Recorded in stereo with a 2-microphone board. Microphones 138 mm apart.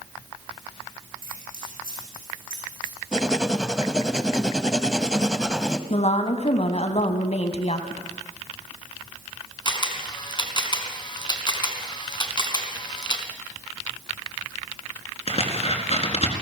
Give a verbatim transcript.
Milan and Cremona alone remained to be occupied.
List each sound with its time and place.
1.2 s keys jangling: 85° right, 8 m; by 3.0 s 80° right, 8 m
3.1 s writing: 5° right (ahead or behind), 1.2 m
5.9 s a woman speaking: 50° left (ahead or behind), 2.5 m
9.7 s a camera shutter: 30° left (ahead or behind), 2.5 m
15.3 s tearing paper: 45° left (ahead or behind), 4 m